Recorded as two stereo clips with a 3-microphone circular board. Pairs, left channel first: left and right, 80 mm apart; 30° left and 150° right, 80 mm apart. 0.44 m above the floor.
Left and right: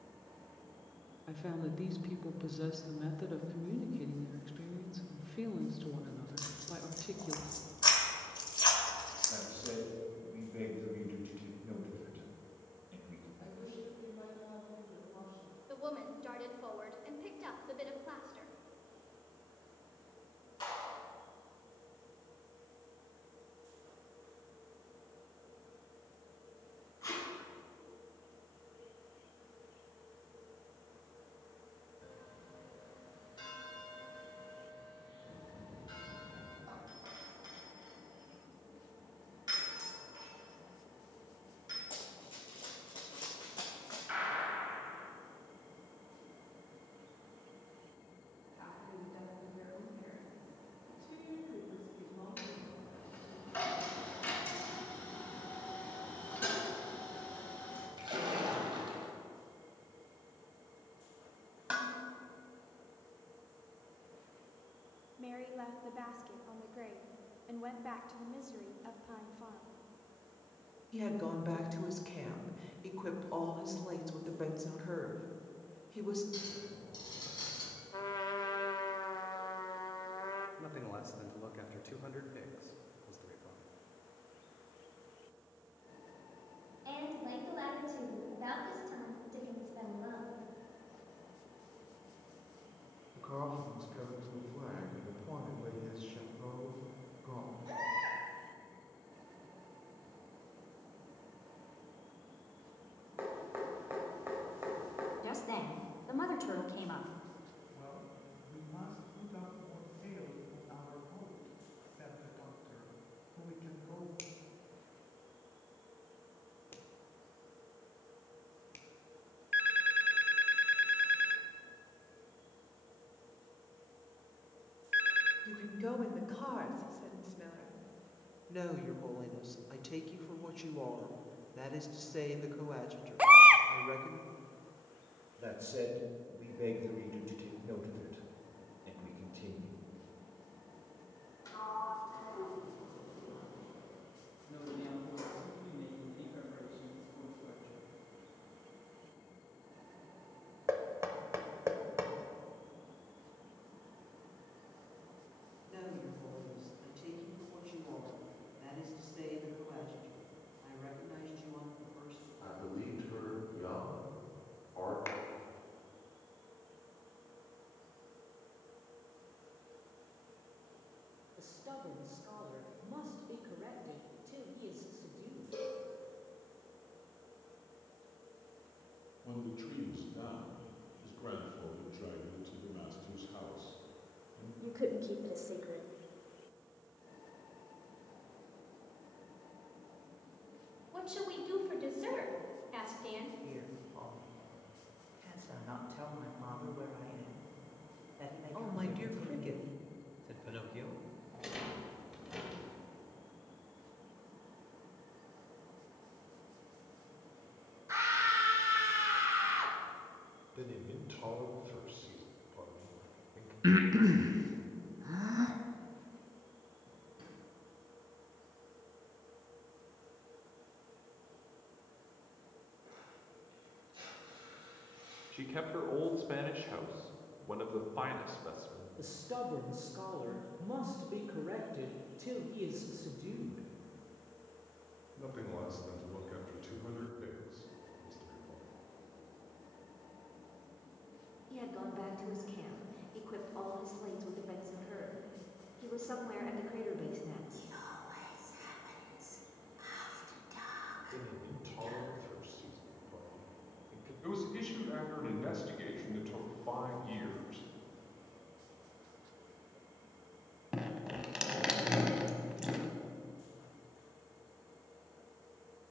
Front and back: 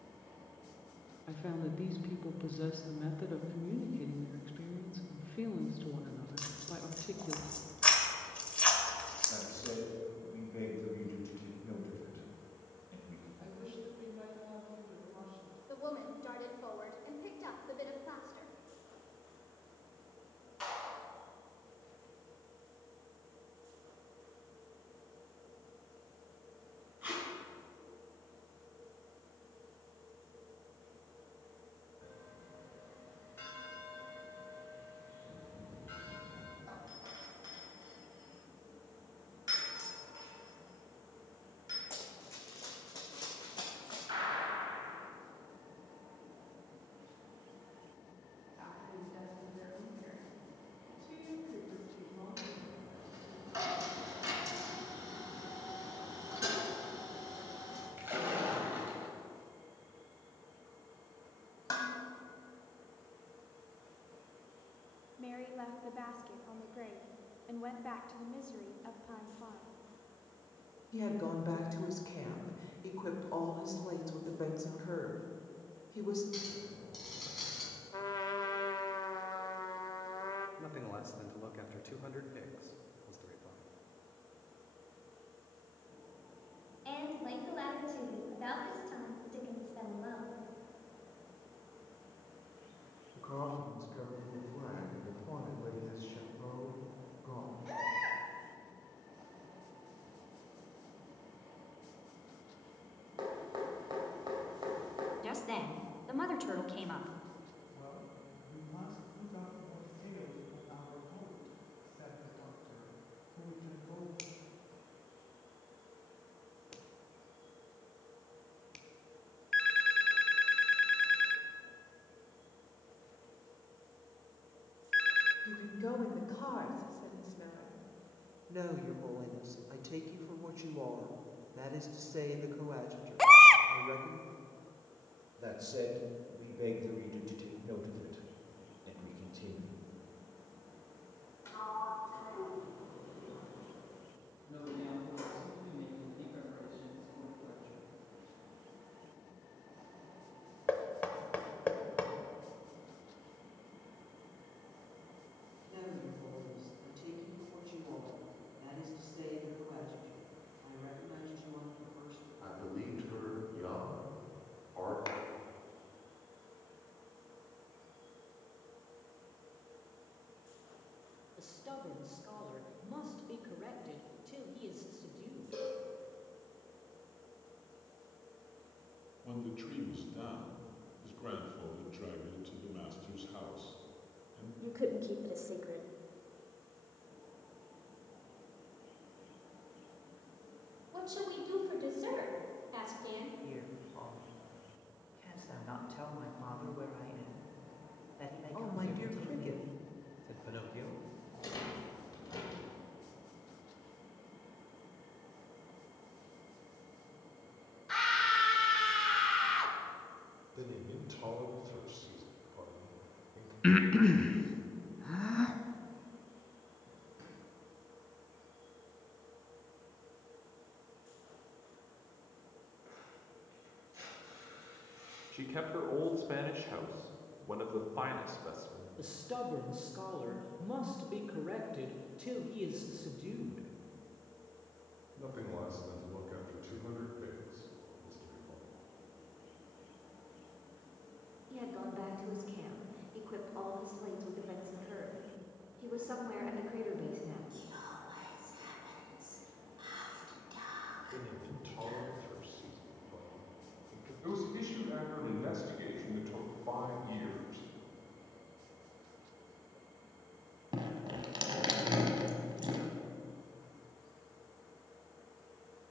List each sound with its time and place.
1.3 s a woman speaking: 10° left, 0.8 m
6.4 s tearing paper: 105° left, 1.2 m
9.3 s a man speaking: 25° right, 2.5 m
13.4 s a woman speaking: 130° left, 3 m
15.7 s a woman speaking: 10° right, 1.3 m
20.6 s a clap: 115° left, 5 m
27.0 s tape being pulled: 140° left, 4.5 m
32.0 s a bell: 90° left, 2 m
36.7 s a doorbell: 115° right, 4 m
41.9 s running footsteps: 90° left, 2 m; by 44.0 s 55° left, 2.5 m
44.1 s a gunshot: 155° right, 2.5 m
48.6 s a woman speaking: 115° left, 3 m
52.4 s a dropped coin: 155° left, 3 m
58.0 s a splash: 90° right, 1.9 m
61.7 s dishes clattering: 15° right, 1.7 m
65.2 s a woman speaking: 25° right, 0.7 m
70.9 s a woman speaking: 5° left, 1.4 m
76.3 s a clink: 120° left, 3 m
77.9 s a trumpet: 60° left, 0.6 m
80.6 s a man speaking: 60° left, 0.8 m
86.8 s a woman speaking: 50° right, 3 m
93.2 s a woman speaking: 10° right, 1.8 m
97.7 s a baby crying: 65° right, 2.5 m
103.2 s dripping: 145° right, 2 m
105.2 s a woman speaking: 120° left, 1.1 m
107.7 s a man speaking: 20° left, 2.5 m
114.2 s a finger snap: 100° left, 0.9 m
119.5 s a phone ringing: 45° right, 0.5 m
125.5 s a woman speaking: straight ahead, 1.3 m
128.5 s a woman speaking: straight behind, 1.0 m
133.2 s a baby crying: 55° right, 0.5 m
135.4 s a man speaking: 140° right, 1.5 m
141.4 s a sliding door: 75° left, 1.6 m
144.5 s a man speaking: 80° left, 2.5 m
150.7 s knocking: 40° right, 1.0 m
155.7 s a woman speaking: 165° right, 2.5 m
162.4 s a man speaking: 115° left, 4 m
165.1 s a clap: 40° left, 1.0 m
171.4 s a man speaking: 70° right, 1.0 m
175.5 s a cowbell: 110° left, 4 m
179.2 s a man speaking: 115° left, 2.0 m
184.6 s a woman speaking: 115° right, 1.0 m
190.9 s a woman speaking: 165° right, 2 m
193.4 s a man speaking: 35° right, 1.5 m
198.5 s a man speaking: 10° right, 1.2 m
201.3 s a rattle: 5° right, 2.5 m
207.9 s a scream: 55° right, 1.7 m
210.6 s a man speaking: 150° right, 1.5 m
213.6 s breathing: 50° right, 0.8 m
216.9 s a drawer: 95° right, 3.5 m
222.8 s tearing paper: 100° right, 4.5 m
225.3 s a man speaking: 135° right, 1.0 m
229.0 s a man speaking: 85° right, 0.8 m
235.2 s a man speaking: 175° left, 1.4 m
241.5 s a woman speaking: 160° left, 1.4 m
247.5 s whispering: 140° right, 2.5 m
251.1 s a man speaking: 105° right, 1.5 m
254.2 s a man speaking: 175° left, 2.5 m
260.7 s dripping: 170° right, 1.1 m